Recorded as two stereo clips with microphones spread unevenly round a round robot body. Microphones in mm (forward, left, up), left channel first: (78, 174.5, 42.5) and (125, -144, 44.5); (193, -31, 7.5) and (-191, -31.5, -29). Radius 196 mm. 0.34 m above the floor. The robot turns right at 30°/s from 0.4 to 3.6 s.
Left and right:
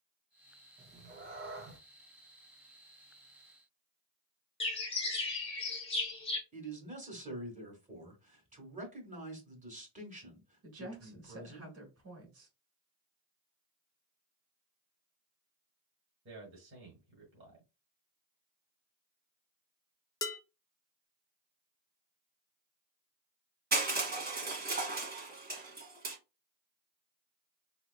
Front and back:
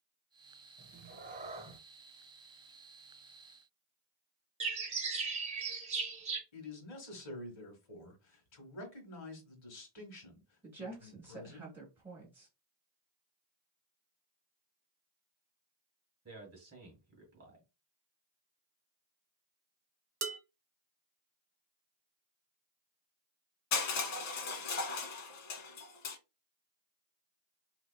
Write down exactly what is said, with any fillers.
It is necessary, therefore, to recognize the distinction. The Jackson set have their points. They are the same, he replied.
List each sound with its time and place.
0.8 s a cat meowing: 145° right, 0.6 m; by 1.8 s 115° right, 0.6 m
4.6 s a bird: 145° left, 0.9 m
6.5 s a man speaking: 15° right, 2.0 m
10.6 s a woman speaking: 100° right, 2 m
16.2 s a man speaking: 130° right, 1.4 m
20.2 s dishes clattering: 165° left, 0.7 m
23.7 s crushing: 20° right, 1.2 m